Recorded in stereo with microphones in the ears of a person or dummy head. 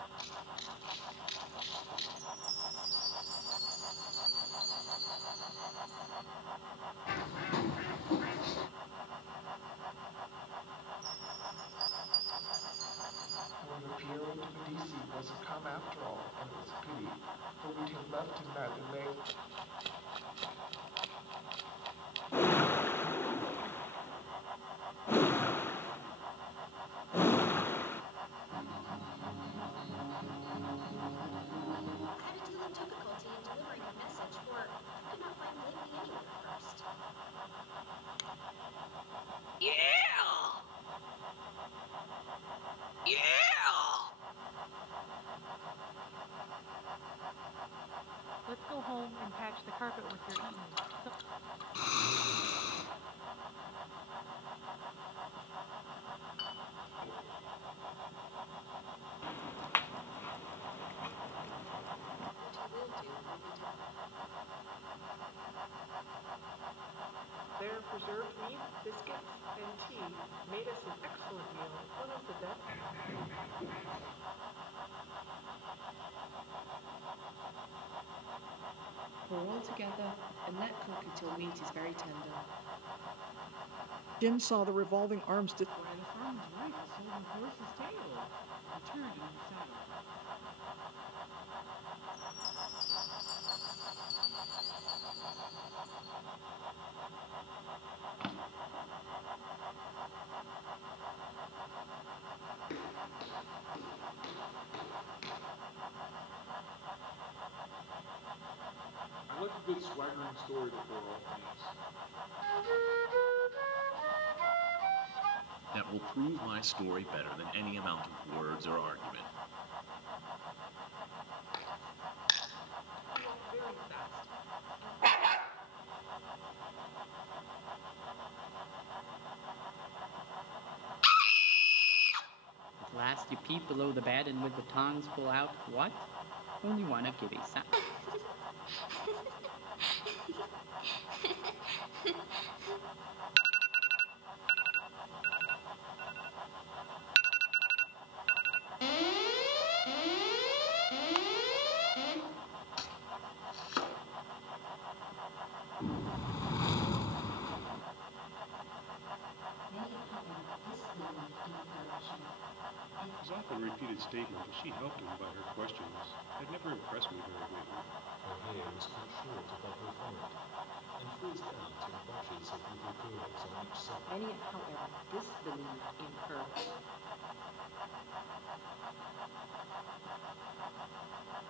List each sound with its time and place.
0.2 s running footsteps: 20° left (ahead or behind), 8.5 m; by 2.1 s 30° left (ahead or behind), 10 m
2.2 s a chime: 35° right (ahead or behind), 6 m
7.1 s a bird: 50° left (ahead or behind), 0.8 m
11.0 s a chime: 85° right, 4 m
13.6 s a woman speaking: 10° right (ahead or behind), 5 m
19.2 s crumpling: 30° right (ahead or behind), 1.2 m
22.3 s a whoosh: 10° left (ahead or behind), 0.5 m
28.5 s a guitar: 30° right (ahead or behind), 6.5 m
32.2 s a woman speaking: 85° left, 6 m
38.2 s a finger snap: 20° left (ahead or behind), 0.5 m
39.6 s a shout: 40° left (ahead or behind), 0.9 m
43.1 s a shout: 75° left (ahead or behind), 0.6 m
48.5 s a woman speaking: 10° right (ahead or behind), 1.4 m
50.1 s a running tap: 35° left (ahead or behind), 3.5 m
51.8 s snoring: 80° left, 4.5 m
56.1 s a clink: 85° left, 4.5 m
59.2 s ticking: 10° left (ahead or behind), 0.7 m
62.4 s a woman speaking: 60° left (ahead or behind), 4 m
67.6 s a woman speaking: 10° right (ahead or behind), 4 m
72.7 s a bird: 10° left (ahead or behind), 2.5 m
79.2 s a woman speaking: 50° right (ahead or behind), 2.5 m
84.2 s a woman speaking: 45° right (ahead or behind), 0.7 m
85.8 s a woman speaking: 70° right (ahead or behind), 1.8 m
92.1 s a chime: 50° left (ahead or behind), 3.5 m
98.2 s a drawer: 10° right (ahead or behind), 2 m
102.7 s footsteps: 50° left (ahead or behind), 5.5 m; by 105.5 s 45° left (ahead or behind), 9.5 m
109.3 s a man speaking: 35° left (ahead or behind), 3.5 m
112.4 s a flute: 65° right (ahead or behind), 0.8 m
115.7 s a man speaking: 85° right, 1.5 m
121.5 s a crack: 20° left (ahead or behind), 4.5 m
123.1 s a woman speaking: 85° left, 4.5 m
125.0 s a dog barking: 40° right (ahead or behind), 2.5 m
131.0 s a scream: 80° left, 2.0 m
132.8 s a man speaking: 50° right (ahead or behind), 1.3 m
137.7 s a giggle: 60° right (ahead or behind), 1.1 m
143.4 s an alarm: 50° right (ahead or behind), 0.6 m
148.8 s an alarm: 50° left (ahead or behind), 7.5 m
151.2 s a camera shutter: 35° right (ahead or behind), 0.6 m
152.8 s chopping: 80° left, 4.5 m
155.8 s a whoosh: 20° left (ahead or behind), 2 m
159.7 s a woman speaking: 50° left (ahead or behind), 9 m
163.2 s a man speaking: 45° right (ahead or behind), 2.5 m
168.2 s a man speaking: 25° left (ahead or behind), 5 m
174.1 s a woman speaking: 10° left (ahead or behind), 2.5 m
176.6 s a snare drum: 55° left (ahead or behind), 7.5 m